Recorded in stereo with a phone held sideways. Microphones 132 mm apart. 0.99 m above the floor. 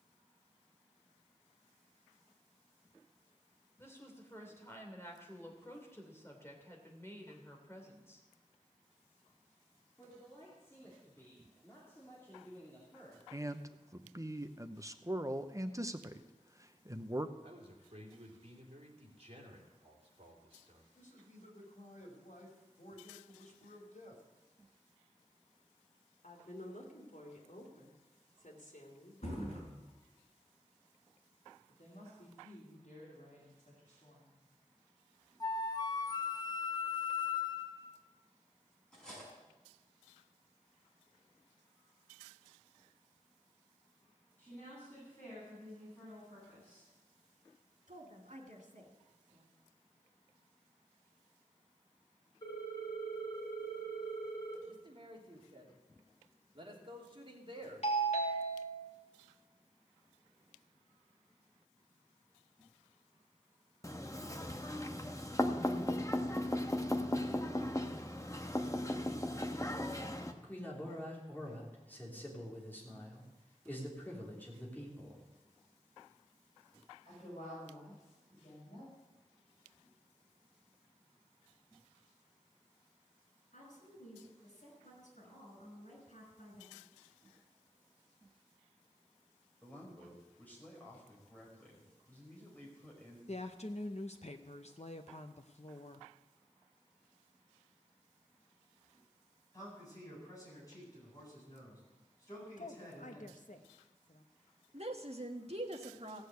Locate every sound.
3.8 s a woman speaking: 20° left (ahead or behind), 2.5 m
10.0 s a man speaking: 15° left (ahead or behind), 3 m
13.3 s a man speaking: 25° right (ahead or behind), 0.7 m
17.4 s a man speaking: 50° right (ahead or behind), 3 m
20.9 s a man speaking: 70° left (ahead or behind), 4 m
26.2 s a woman speaking: 70° left (ahead or behind), 3 m
29.2 s a thud: 50° left (ahead or behind), 6 m
31.7 s a woman speaking: 65° left (ahead or behind), 3.5 m
35.4 s a flute: 30° left (ahead or behind), 0.6 m
38.9 s cutlery clinking: 5° left (ahead or behind), 5 m
44.4 s a woman speaking: 30° left (ahead or behind), 8 m
47.9 s a woman speaking: 70° right (ahead or behind), 2.5 m
52.4 s a ringtone: 30° left (ahead or behind), 6 m
54.7 s a man speaking: 40° right (ahead or behind), 3 m
57.8 s a doorbell: 55° left (ahead or behind), 3 m
63.8 s knocking: 25° left (ahead or behind), 0.9 m
70.4 s a man speaking: 15° left (ahead or behind), 3.5 m
77.0 s a woman speaking: 55° left (ahead or behind), 6 m
83.5 s a woman speaking: 70° left (ahead or behind), 5 m
89.6 s a man speaking: 10° left (ahead or behind), 5 m
93.3 s a woman speaking: 55° left (ahead or behind), 0.7 m
99.5 s a man speaking: 25° left (ahead or behind), 9 m
102.6 s a woman speaking: 75° left (ahead or behind), 0.9 m
104.7 s a woman speaking: 50° right (ahead or behind), 1.5 m